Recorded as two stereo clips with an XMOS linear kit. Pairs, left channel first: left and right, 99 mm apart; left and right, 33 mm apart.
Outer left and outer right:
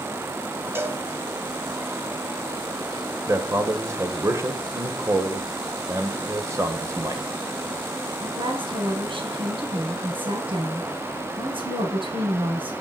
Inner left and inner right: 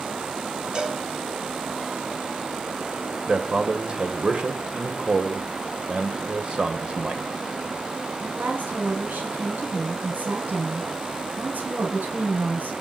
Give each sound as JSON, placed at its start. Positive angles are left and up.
{"t": 0.8, "sound": "a cowbell", "side_deg": -25, "distance_m": 1.8}
{"t": 3.3, "sound": "a man speaking", "side_deg": -30, "distance_m": 1.6}
{"t": 8.2, "sound": "a woman speaking", "side_deg": -65, "distance_m": 4.0}